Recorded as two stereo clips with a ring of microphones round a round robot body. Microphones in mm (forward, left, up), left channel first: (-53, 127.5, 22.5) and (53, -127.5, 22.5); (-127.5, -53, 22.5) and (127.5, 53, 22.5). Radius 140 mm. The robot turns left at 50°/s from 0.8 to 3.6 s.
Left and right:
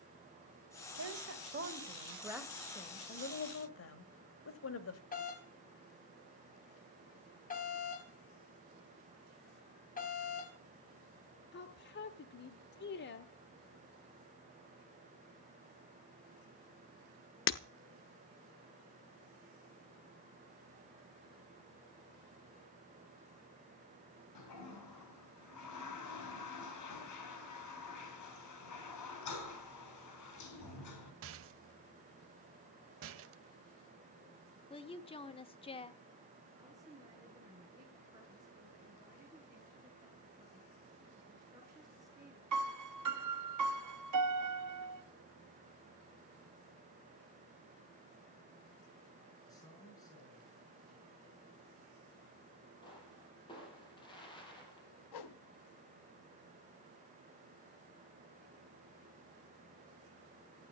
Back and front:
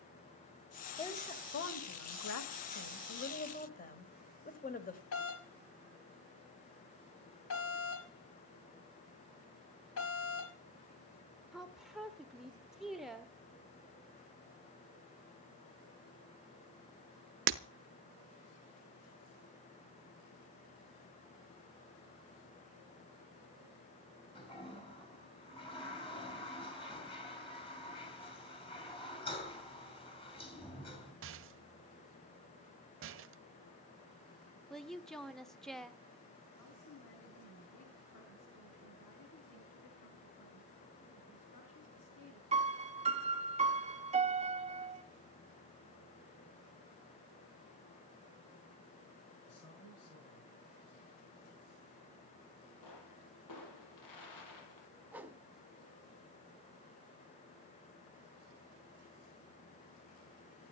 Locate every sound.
1.0 s a woman speaking: 85° right, 2 m; by 5.0 s 145° left, 2 m
5.1 s a doorbell: 170° left, 3.5 m
11.5 s a woman speaking: 110° left, 1.1 m
17.5 s breaking glass: 65° left, 0.8 m
24.4 s a toilet flushing: 130° left, 5 m
31.2 s a rattle: 25° right, 0.6 m
34.7 s a woman speaking: 115° left, 1.0 m
36.6 s a woman speaking: 145° right, 8 m
42.5 s a piano: 45° right, 1.8 m
49.4 s a man speaking: 170° right, 6.5 m
52.8 s a pop: 175° right, 6 m
55.1 s a whoosh: 105° left, 1.0 m